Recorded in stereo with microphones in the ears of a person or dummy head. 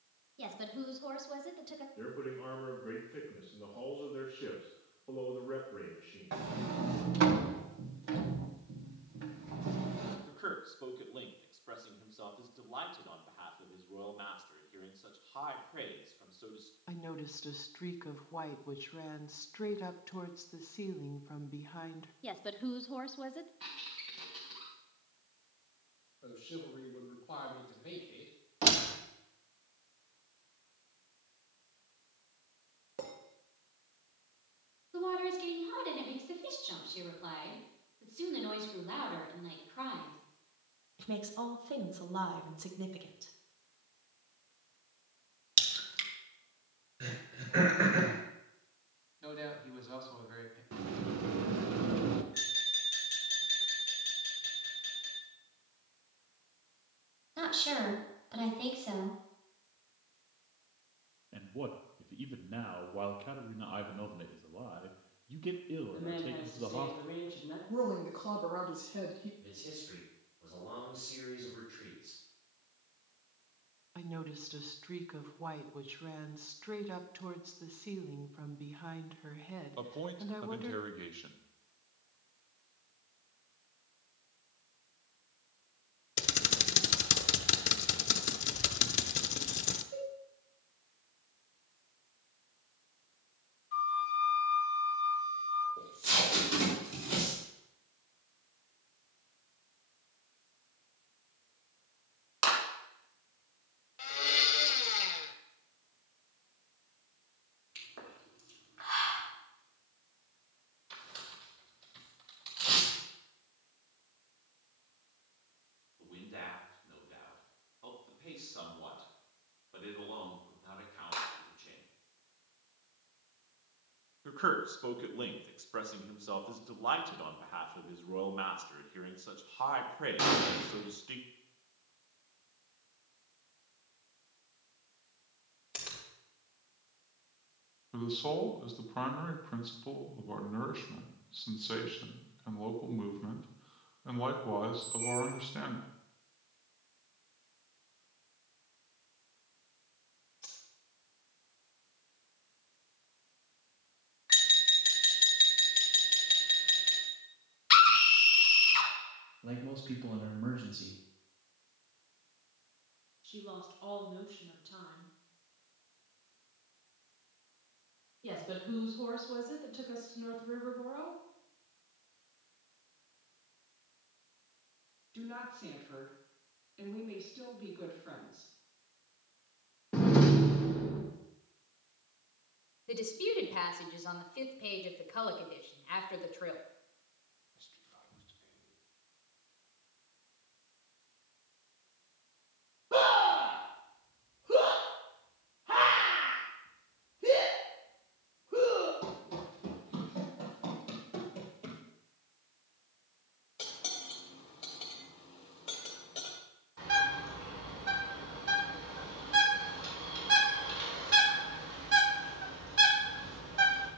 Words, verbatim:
Yes, but whose horse was it that took a They're putting armor of great thickness in the hulls of their ships below the ret ray machines. Kirk spoke at length, expressing himself as delighted on behalf of his royal master at hearing such high praise from so dis- I noticed a streak of white which ran straight up towards the ceiling from behind. Yes, but whose horse was it? Though chivalry would require me to vacate. The water is getting hot and it makes the fish jump, she replied. But soon the noise grew louder and Knight cried. It makes all things alive and significant. No doubt he was also a very... Not sure, but I think so. And what if even now, while Katerina Ivanovna is alive, you get ill and are taken to the hospital? Whirling the club around his head, he... His history was a long series of retreats. I noticed a streak of white which ran straight up towards the ceiling from behind her head. A point of wondered... interrogation. Wind aft, no doubt, helped the pace somewhat, but it alone could not account for the change. Kirk spoke at length, expressing himself as delighted on behalf of his royal master at hearing such high praise from so distinct. For the soul is the primary principle of our nourishment, sensation, and local movement, and likewise of our understanding. Like most people in an emergency. She lost all notion of time. Yes, but whose horse was it that took us to North Riverboro? Do not, Sanford, and we may still be good friends. The disputed passage is on the fifth page of the Culloch edition, after the trill.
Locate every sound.
0.4 s a woman speaking: 75° right (ahead or behind), 2 m
2.0 s a man speaking: centre (ahead or behind), 2.5 m
6.3 s a sliding door: 60° right (ahead or behind), 1.5 m
10.3 s a man speaking: 30° right (ahead or behind), 1.5 m
16.9 s a woman speaking: 15° left (ahead or behind), 0.6 m
22.2 s a woman speaking: 5° left (ahead or behind), 0.7 m
23.6 s a squeak: 30° right (ahead or behind), 2.5 m
26.2 s a man speaking: 35° left (ahead or behind), 2.5 m
28.6 s a door slam: 40° right (ahead or behind), 1.5 m
33.0 s a clink: 45° right (ahead or behind), 1.4 m
34.9 s a woman speaking: 60° right (ahead or behind), 5 m
41.0 s a woman speaking: 65° right (ahead or behind), 1.7 m
45.6 s a crack: 70° right (ahead or behind), 1.4 m
47.0 s throat clearing: 30° right (ahead or behind), 7 m
49.2 s a man speaking: 25° right (ahead or behind), 3.5 m
50.7 s a sliding door: 85° right, 0.9 m
52.3 s tapping: 65° right (ahead or behind), 6 m
57.4 s a woman speaking: 30° right (ahead or behind), 4 m
61.3 s a man speaking: 35° right (ahead or behind), 0.7 m
65.9 s a woman speaking: 25° left (ahead or behind), 1.7 m
67.7 s a woman speaking: 40° right (ahead or behind), 1.6 m
69.4 s a man speaking: 65° right (ahead or behind), 6 m
74.0 s a woman speaking: 10° right (ahead or behind), 1.0 m
79.8 s a man speaking: 25° right (ahead or behind), 0.9 m
86.2 s typing on a keyboard: 40° left (ahead or behind), 0.6 m
89.9 s a cowbell: 55° right (ahead or behind), 5.5 m
93.7 s a flute: 40° left (ahead or behind), 1.0 m
95.8 s tape being pulled: 80° right, 5.5 m
102.4 s a clap: 80° right, 2.5 m
104.0 s a blender: 40° left (ahead or behind), 0.8 m
107.8 s a pop: 65° right (ahead or behind), 3.5 m
110.9 s tearing paper: 35° right (ahead or behind), 4.5 m
116.0 s a man speaking: 60° right (ahead or behind), 4 m
121.1 s a clap: 30° right (ahead or behind), 4.5 m
124.2 s a man speaking: 65° right (ahead or behind), 1.5 m
130.2 s a gunshot: 70° right (ahead or behind), 4.5 m
135.7 s a finger snap: 5° right (ahead or behind), 4 m
137.9 s a man speaking: centre (ahead or behind), 1.3 m
144.8 s a squeak: 80° right, 6 m
150.4 s a dropped coin: 10° right (ahead or behind), 2.5 m
154.3 s tapping: 25° left (ahead or behind), 3 m
157.7 s a scream: 55° left (ahead or behind), 1.6 m
159.4 s a man speaking: 50° right (ahead or behind), 1.9 m
163.2 s a woman speaking: 70° right (ahead or behind), 2 m
168.2 s a woman speaking: 40° right (ahead or behind), 6 m
175.1 s a woman speaking: 25° right (ahead or behind), 4.5 m
179.9 s a door slam: 5° left (ahead or behind), 0.8 m
182.9 s a woman speaking: 50° left (ahead or behind), 1.2 m
187.6 s whispering: 65° right (ahead or behind), 1.5 m
192.9 s a scream: 20° right (ahead or behind), 1.9 m
199.0 s running footsteps: 65° right (ahead or behind), 4 m; by 201.8 s 30° right (ahead or behind), 2.5 m
203.6 s cutlery clinking: 35° left (ahead or behind), 1.9 m
206.8 s a bird: 70° right (ahead or behind), 5 m